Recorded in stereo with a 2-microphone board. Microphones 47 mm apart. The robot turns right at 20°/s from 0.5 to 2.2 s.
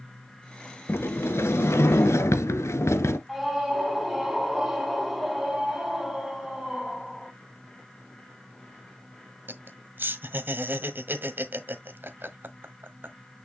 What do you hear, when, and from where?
0.9 s a sliding door: 55° left (ahead or behind), 0.9 m; by 3.2 s 80° left, 0.9 m
3.3 s a scream: 5° left (ahead or behind), 3 m
9.5 s laughter: 45° right (ahead or behind), 1.5 m